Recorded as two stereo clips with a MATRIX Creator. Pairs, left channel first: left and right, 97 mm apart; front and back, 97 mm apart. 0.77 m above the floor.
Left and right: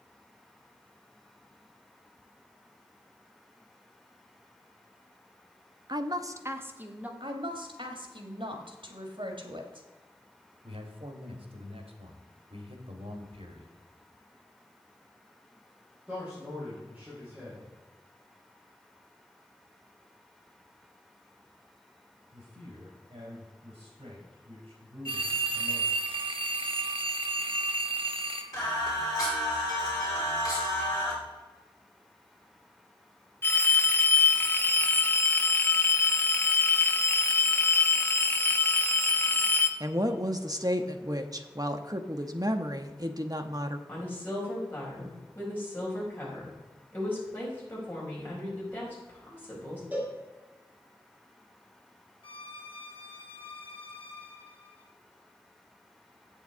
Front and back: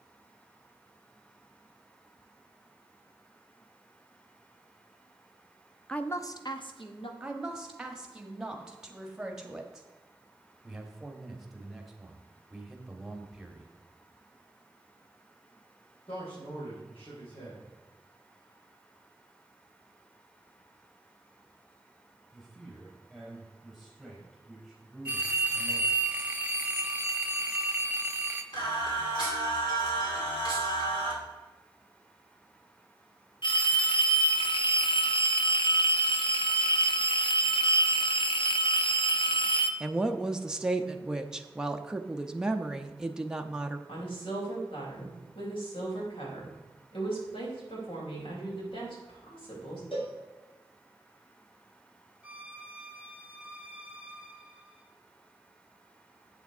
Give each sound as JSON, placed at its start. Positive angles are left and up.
{"t": 5.9, "sound": "a woman speaking", "azimuth_deg": -80, "distance_m": 0.6}
{"t": 7.2, "sound": "a woman speaking", "azimuth_deg": -100, "distance_m": 1.6}
{"t": 10.6, "sound": "a man speaking", "azimuth_deg": -95, "distance_m": 1.6}
{"t": 16.1, "sound": "a man speaking", "azimuth_deg": -10, "distance_m": 3.5}
{"t": 22.3, "sound": "a man speaking", "azimuth_deg": -85, "distance_m": 5.0}
{"t": 25.1, "sound": "a phone ringing", "azimuth_deg": -110, "distance_m": 1.1}
{"t": 28.5, "sound": "singing", "azimuth_deg": 35, "distance_m": 3.5}
{"t": 33.4, "sound": "a phone ringing", "azimuth_deg": 25, "distance_m": 0.7}
{"t": 39.8, "sound": "a woman speaking", "azimuth_deg": -100, "distance_m": 0.6}
{"t": 43.9, "sound": "a woman speaking", "azimuth_deg": 20, "distance_m": 4.5}
{"t": 49.9, "sound": "a cowbell", "azimuth_deg": -15, "distance_m": 2.5}
{"t": 52.2, "sound": "a violin", "azimuth_deg": 105, "distance_m": 1.5}